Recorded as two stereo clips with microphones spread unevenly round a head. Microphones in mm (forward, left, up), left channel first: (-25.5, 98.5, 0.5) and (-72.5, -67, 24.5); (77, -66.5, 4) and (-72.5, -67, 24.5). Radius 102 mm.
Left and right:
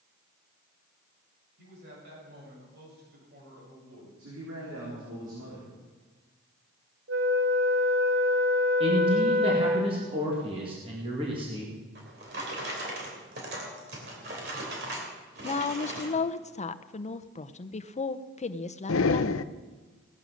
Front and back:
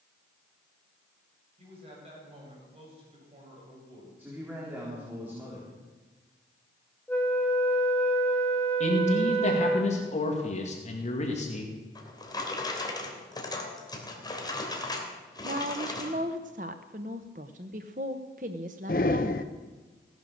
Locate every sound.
1.6 s a man speaking: 130° right, 8 m
4.2 s a man speaking: 100° right, 4 m
7.1 s a flute: 80° right, 3 m
8.8 s a man speaking: 40° right, 2 m
11.9 s a drawer: 65° right, 3 m
15.4 s a woman speaking: 125° left, 0.8 m
18.9 s breathing: 55° left, 0.5 m